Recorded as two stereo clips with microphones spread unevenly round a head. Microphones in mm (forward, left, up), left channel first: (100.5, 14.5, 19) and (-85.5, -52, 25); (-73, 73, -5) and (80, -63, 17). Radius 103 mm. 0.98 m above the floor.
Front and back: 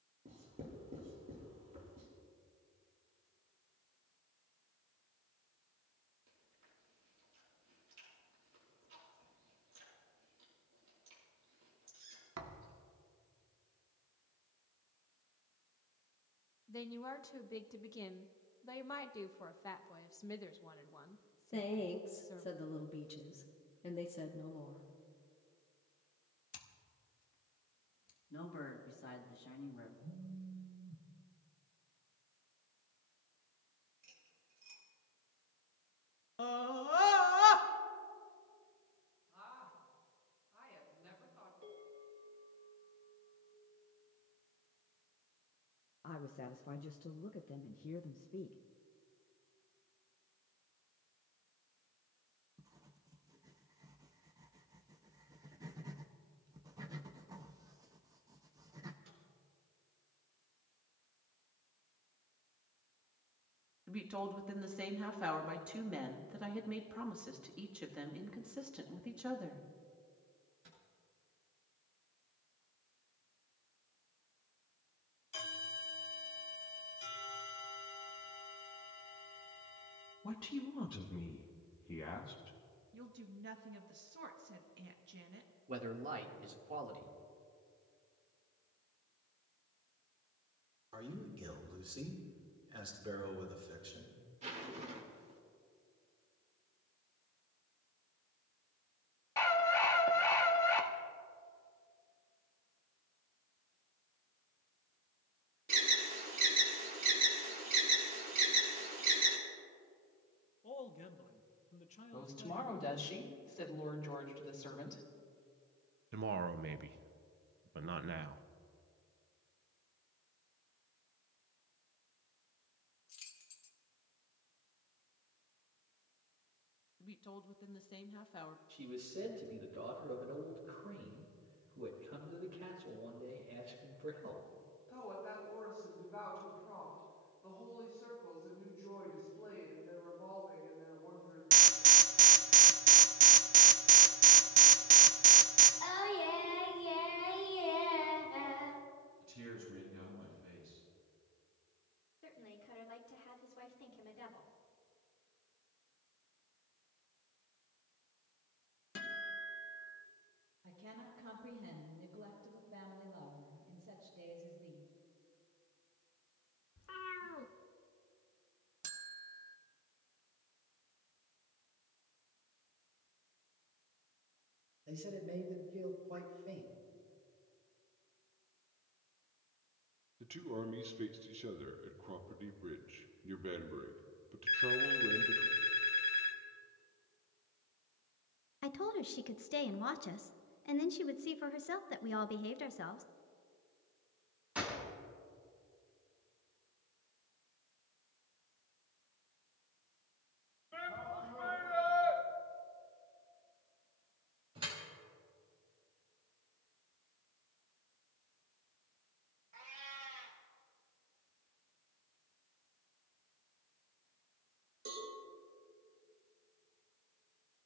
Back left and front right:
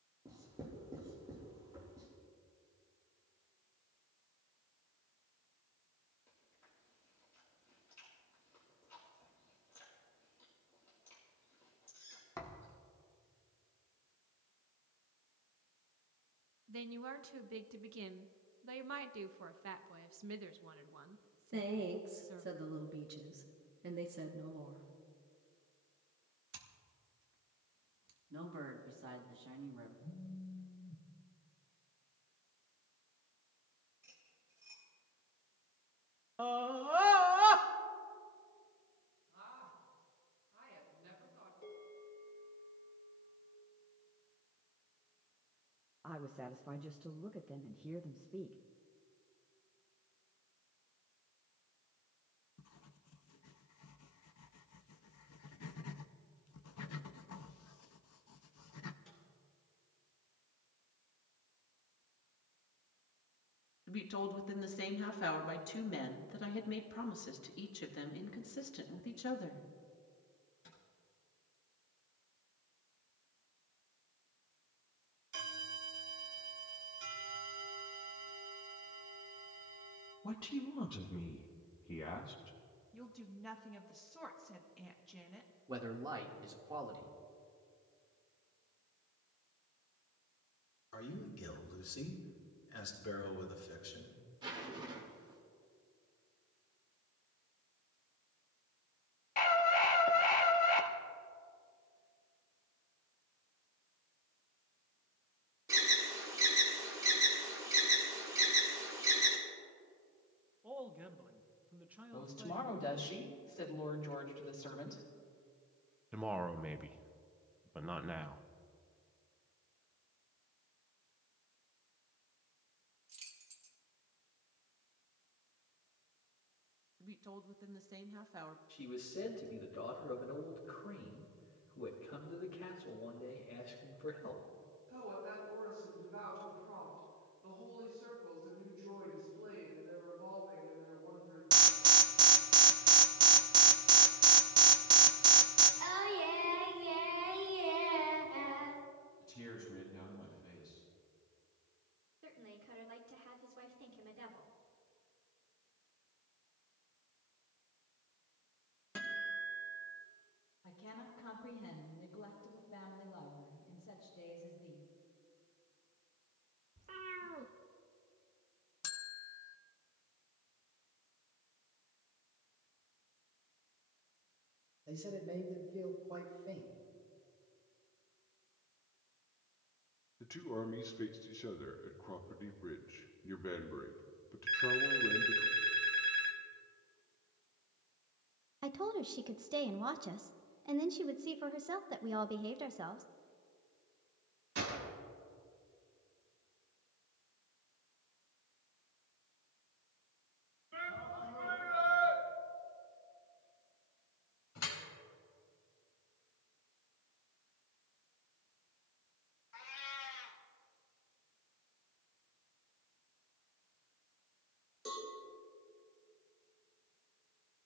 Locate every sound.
0.2 s writing: 115° right, 5 m
6.3 s chewing: 140° right, 5 m
12.4 s a thud: 145° right, 1.2 m
16.7 s a woman speaking: 50° right, 0.8 m
21.5 s a woman speaking: 25° right, 1.0 m
26.5 s scissors: 20° right, 1.8 m
28.3 s a man speaking: 10° right, 1.4 m
30.0 s a phone buzzing: 175° right, 1.3 m
34.0 s cutlery clinking: 120° right, 3 m
36.4 s a scream: 40° left, 1.0 m
39.3 s a woman speaking: 80° right, 6.5 m
41.6 s a bell: 175° right, 5 m
46.0 s a woman speaking: 50° left, 0.5 m
52.6 s writing: 125° left, 0.6 m
59.0 s a microwave: 135° right, 3.5 m
63.9 s a woman speaking: 115° left, 1.4 m
70.6 s a microwave: 170° left, 4.5 m
75.3 s a bell: 35° right, 4 m
80.2 s a man speaking: 80° left, 1.1 m
82.9 s a woman speaking: 135° right, 1.2 m
85.7 s a man speaking: 115° right, 1.7 m
90.9 s a man speaking: 135° left, 3 m
94.4 s a zipper: 110° right, 1.8 m
99.4 s a scream: 95° left, 1.7 m
105.7 s an alarm: 120° right, 3 m
110.6 s a man speaking: 45° left, 0.9 m
112.1 s a woman speaking: 85° left, 3 m
116.1 s a man speaking: 125° right, 0.6 m
123.1 s keys jangling: 20° left, 1.5 m
127.0 s a woman speaking: 20° left, 0.7 m
128.7 s a man speaking: 170° left, 2.5 m
134.9 s a woman speaking: 55° right, 4.5 m
141.5 s an alarm: 110° right, 0.7 m
145.8 s singing: 45° right, 5 m
149.2 s a man speaking: 150° right, 7 m
152.2 s a woman speaking: 15° right, 3 m
158.9 s a guitar: 55° left, 1.9 m
160.6 s a woman speaking: 165° left, 3.5 m
166.8 s a cat meowing: 10° left, 0.8 m
168.8 s a bell: 145° left, 0.6 m
174.9 s a man speaking: 110° right, 4 m
180.2 s a man speaking: 175° right, 1.0 m
184.5 s a phone ringing: 35° right, 1.6 m
188.6 s a woman speaking: 30° left, 0.7 m
194.6 s a gunshot: 80° right, 5 m
200.7 s a shout: 65° right, 4.5 m
204.6 s dripping: 135° left, 3.5 m
209.5 s a cat meowing: 150° left, 1.5 m
214.8 s a cowbell: 130° right, 5 m